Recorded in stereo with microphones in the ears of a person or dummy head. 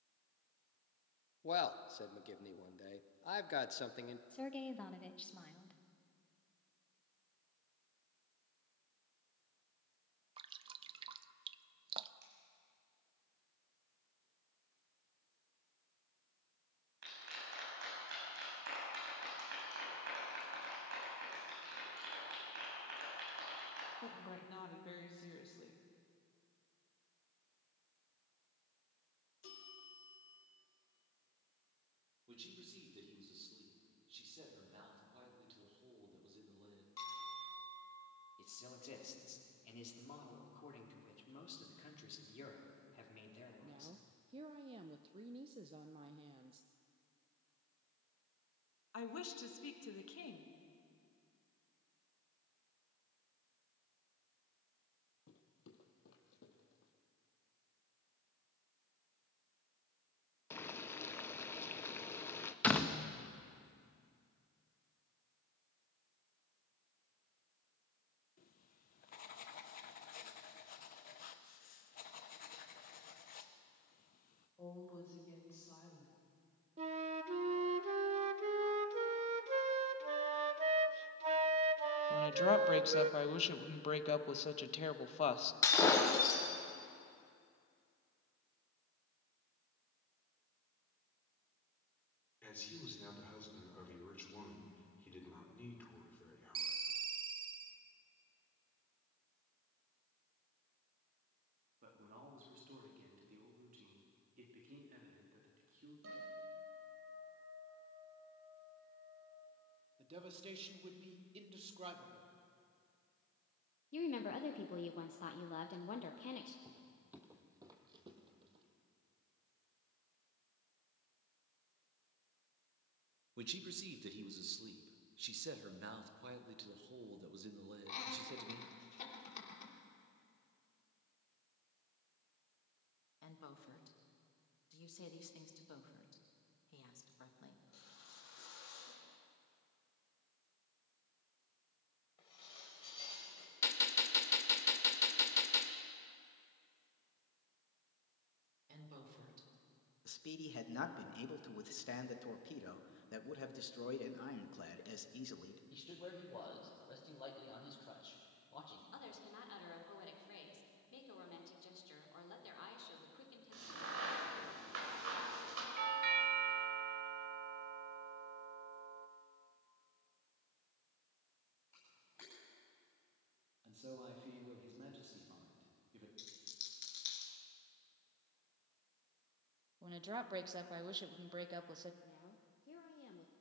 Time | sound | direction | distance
1.4 | a man speaking | 45° left (ahead or behind) | 0.7 m
4.3 | a woman speaking | 5° left (ahead or behind) | 1.5 m
10.4 | dripping | 30° right (ahead or behind) | 0.5 m
12.2 | scissors | 65° right (ahead or behind) | 5.5 m
17.0 | a clap | 65° right (ahead or behind) | 7.5 m
24.0 | a woman speaking | 35° left (ahead or behind) | 1.8 m
29.4 | a bell | 85° left | 5 m
32.3 | a man speaking | 35° right (ahead or behind) | 4.5 m
37.0 | a clink | 20° left (ahead or behind) | 8 m
38.4 | a man speaking | 40° left (ahead or behind) | 3.5 m
43.6 | a woman speaking | 35° right (ahead or behind) | 0.6 m
48.9 | a woman speaking | 80° left | 1.9 m
55.3 | footsteps | 55° left (ahead or behind) | 2 m
60.5 | boiling | 10° left (ahead or behind) | 0.9 m
62.6 | a door slam | 10° left (ahead or behind) | 1.1 m
68.4 | writing | 45° left (ahead or behind) | 1.0 m
74.6 | a woman speaking | 15° left (ahead or behind) | 5 m
76.8 | a flute | 40° right (ahead or behind) | 0.8 m
82.1 | a woman speaking | 35° left (ahead or behind) | 1.1 m
85.6 | breaking glass | 20° left (ahead or behind) | 3.5 m
92.4 | a man speaking | 10° left (ahead or behind) | 4.5 m
96.5 | a ringtone | 35° right (ahead or behind) | 1.2 m
101.8 | a man speaking | 45° right (ahead or behind) | 3 m
106.0 | a guitar | 85° right | 9 m
110.0 | a man speaking | 35° right (ahead or behind) | 2 m
113.9 | a woman speaking | 40° left (ahead or behind) | 1.0 m
116.7 | footsteps | centre (ahead or behind) | 1.9 m
123.4 | a man speaking | 65° right (ahead or behind) | 1.1 m
127.9 | laughter | 45° left (ahead or behind) | 3.5 m
133.2 | a woman speaking | 65° left (ahead or behind) | 1.8 m
137.7 | a whoosh | 80° left | 2.5 m
142.2 | dishes clattering | 30° left (ahead or behind) | 4.5 m
143.6 | a gunshot | 15° left (ahead or behind) | 1.7 m
148.7 | a woman speaking | 55° right (ahead or behind) | 3.5 m
150.1 | a man speaking | 75° left (ahead or behind) | 1.7 m
155.7 | a man speaking | 30° left (ahead or behind) | 4 m
158.9 | a woman speaking | 80° left | 3 m
163.5 | a crack | 85° right | 4.5 m
165.8 | a doorbell | 55° right (ahead or behind) | 1.1 m
171.7 | a camera shutter | 15° left (ahead or behind) | 10 m
173.6 | a man speaking | 35° right (ahead or behind) | 3 m
176.2 | a dropped coin | 60° left (ahead or behind) | 3.5 m
179.8 | a woman speaking | 25° right (ahead or behind) | 1.2 m
182.0 | a woman speaking | 50° left (ahead or behind) | 1.3 m